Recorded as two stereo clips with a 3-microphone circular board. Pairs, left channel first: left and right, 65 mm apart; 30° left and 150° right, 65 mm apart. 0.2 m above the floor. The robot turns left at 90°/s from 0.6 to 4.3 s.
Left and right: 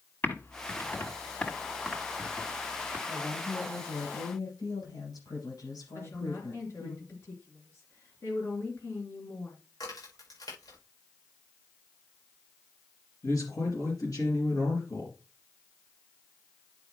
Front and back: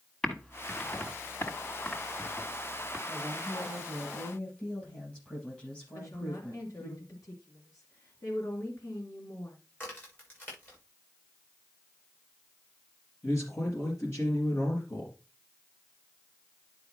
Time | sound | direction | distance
0.2 | typing on a keyboard | 100° left | 1.2 m
3.1 | a woman speaking | 155° right | 7.5 m
6.0 | a woman speaking | 50° left | 3 m
9.8 | a crack | 90° left | 6.5 m
13.2 | a man speaking | 70° left | 4 m